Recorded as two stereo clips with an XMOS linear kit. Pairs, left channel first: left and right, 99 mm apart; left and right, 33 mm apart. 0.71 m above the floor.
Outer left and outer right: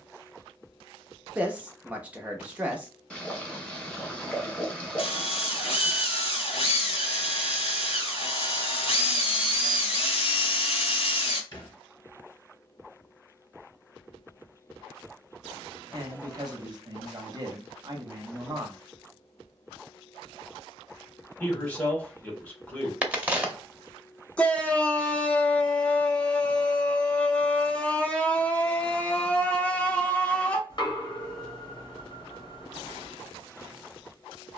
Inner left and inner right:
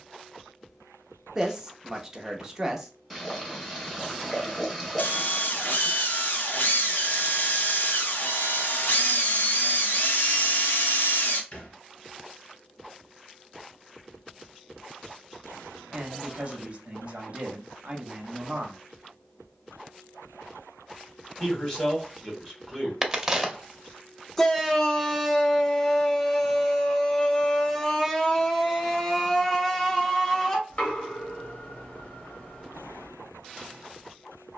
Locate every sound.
1.4 s a man speaking: 15° right (ahead or behind), 0.7 m
3.1 s boiling: 10° left (ahead or behind), 1.4 m
5.0 s a drill: 70° left (ahead or behind), 0.7 m
11.5 s a thud: 40° left (ahead or behind), 1.8 m
15.9 s a man speaking: 40° right (ahead or behind), 0.9 m
21.4 s a man speaking: 15° left (ahead or behind), 1.4 m
23.0 s a crack: 15° right (ahead or behind), 0.7 m
24.4 s a shout: 15° left (ahead or behind), 0.7 m
30.7 s knocking: 50° left (ahead or behind), 1.2 m